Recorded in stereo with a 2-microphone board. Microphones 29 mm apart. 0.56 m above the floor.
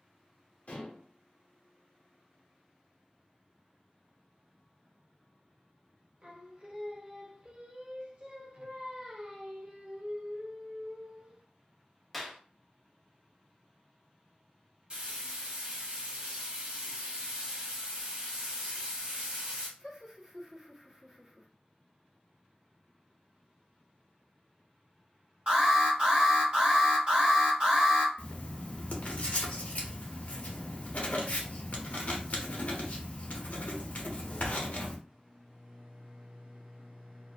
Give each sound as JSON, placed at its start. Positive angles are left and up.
{"t": 0.7, "sound": "dishes clattering", "side_deg": 50, "distance_m": 0.9}
{"t": 6.2, "sound": "singing", "side_deg": -40, "distance_m": 0.5}
{"t": 12.1, "sound": "a clap", "side_deg": -5, "distance_m": 0.6}
{"t": 14.9, "sound": "frying", "side_deg": -30, "distance_m": 1.0}
{"t": 19.8, "sound": "laughter", "side_deg": -20, "distance_m": 1.0}
{"t": 25.5, "sound": "an alarm", "side_deg": -35, "distance_m": 1.4}
{"t": 28.2, "sound": "writing", "side_deg": 50, "distance_m": 0.7}
{"t": 35.1, "sound": "a microwave", "side_deg": -45, "distance_m": 1.3}